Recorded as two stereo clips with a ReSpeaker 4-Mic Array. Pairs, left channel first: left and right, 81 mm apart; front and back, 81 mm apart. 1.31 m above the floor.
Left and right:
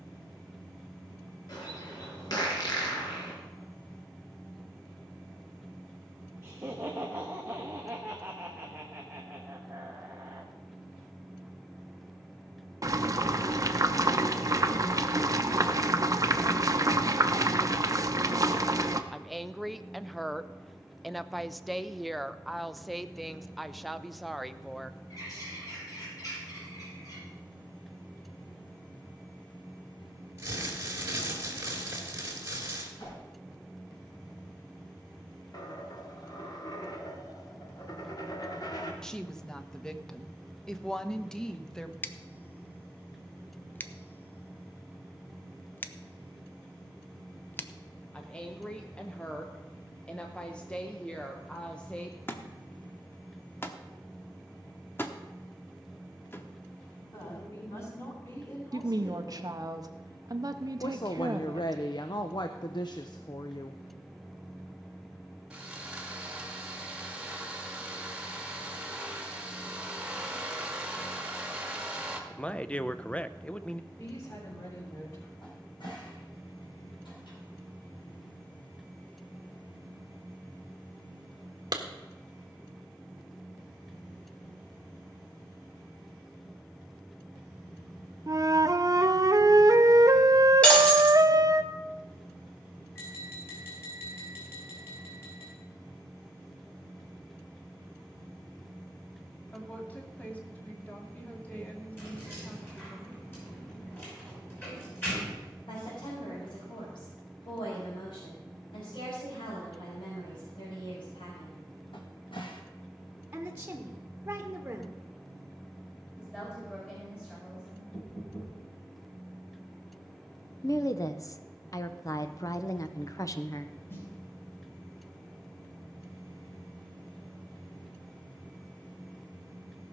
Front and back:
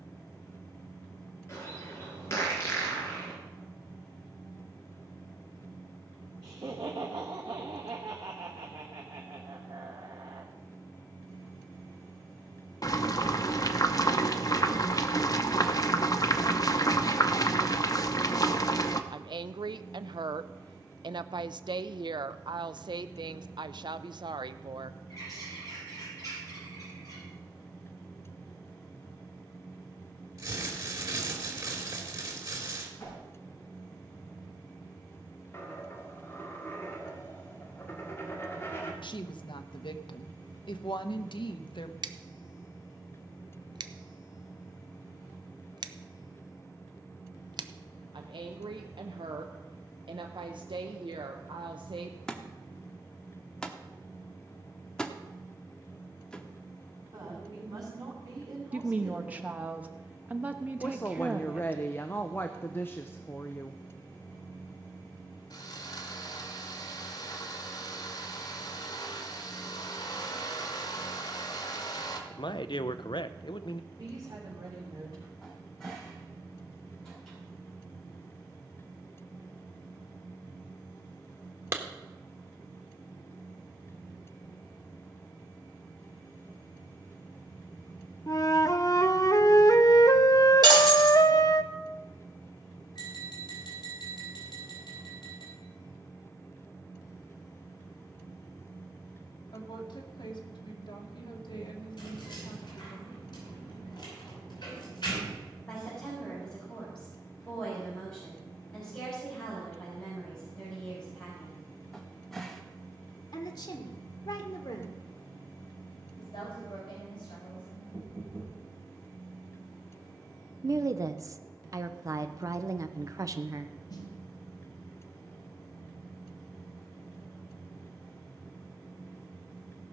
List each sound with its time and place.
1.5 s a bird: 55° left, 4 m
6.4 s laughter: 150° right, 1.2 m
12.8 s boiling: 40° right, 0.7 m
19.1 s a woman speaking: straight behind, 0.5 m
25.1 s a bird: 50° left, 6 m
30.4 s crumpling: 145° right, 2.5 m
33.0 s a whoosh: 55° left, 5 m
35.5 s a dropped coin: 60° left, 1.6 m
39.0 s a woman speaking: 10° left, 0.8 m
42.0 s scissors: 155° left, 0.5 m
48.1 s a woman speaking: 170° left, 0.8 m
52.3 s a thud: 70° left, 0.9 m
57.1 s a woman speaking: 145° left, 5 m
58.7 s a woman speaking: 115° right, 0.7 m
60.8 s a woman speaking: 60° left, 0.6 m
65.5 s sawing: 15° right, 1.5 m
72.3 s a man speaking: 15° left, 0.5 m
73.9 s a woman speaking: 145° left, 3.5 m
75.4 s a cupboard door: 80° left, 4.5 m
81.7 s a clap: 125° right, 1.3 m
88.3 s a flute: 45° right, 0.5 m
90.6 s breaking glass: 165° left, 2.5 m
93.0 s tapping: 30° left, 5 m
99.5 s a woman speaking: 20° left, 2 m
102.0 s keys jangling: 25° left, 5.5 m
105.7 s a woman speaking: 70° left, 5 m
111.9 s a cupboard door: 85° left, 1.3 m
113.3 s a woman speaking: 20° right, 1.1 m
116.2 s a woman speaking: 20° left, 3.5 m
117.9 s knocking: 125° left, 4 m
120.6 s a woman speaking: 135° left, 0.7 m
123.9 s a snare drum: 30° left, 2.5 m